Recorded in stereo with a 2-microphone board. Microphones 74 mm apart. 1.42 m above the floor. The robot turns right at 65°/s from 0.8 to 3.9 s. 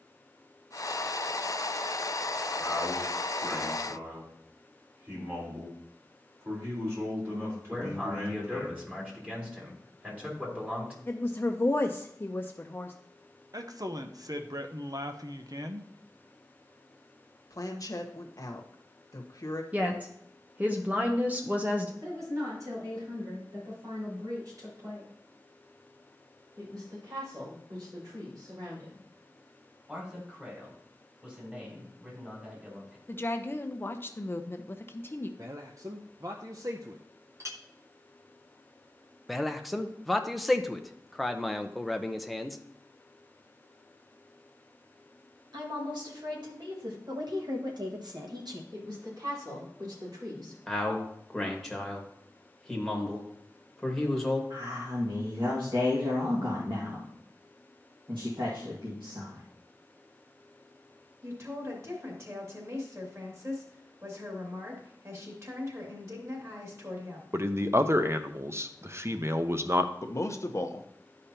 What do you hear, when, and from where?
2.6 s a man speaking: 130° left, 4.5 m; by 8.7 s 145° right, 4.5 m
7.7 s a man speaking: 15° right (ahead or behind), 3 m
11.1 s a woman speaking: 25° left (ahead or behind), 0.5 m
13.5 s a man speaking: 55° right (ahead or behind), 0.6 m
17.5 s a woman speaking: 55° left (ahead or behind), 1.2 m
19.7 s a woman speaking: 20° right (ahead or behind), 0.6 m
22.0 s a woman speaking: 55° right (ahead or behind), 4.5 m
26.6 s a woman speaking: 60° right (ahead or behind), 5 m
29.9 s a man speaking: 15° right (ahead or behind), 3.5 m
33.1 s a woman speaking: 35° left (ahead or behind), 0.7 m
35.4 s a man speaking: 55° right (ahead or behind), 0.6 m
37.4 s a clink: 45° right (ahead or behind), 0.8 m
39.3 s a man speaking: centre (ahead or behind), 0.7 m
45.5 s a woman speaking: 75° right (ahead or behind), 2 m
47.1 s a woman speaking: 70° right (ahead or behind), 1.5 m
48.7 s a woman speaking: 60° right (ahead or behind), 5 m
50.7 s a man speaking: 5° left (ahead or behind), 1.8 m
54.5 s a man speaking: 85° right, 1.9 m
61.2 s a woman speaking: 45° right (ahead or behind), 2.5 m
67.3 s a man speaking: 35° right (ahead or behind), 0.6 m
70.0 s a man speaking: 45° left (ahead or behind), 0.8 m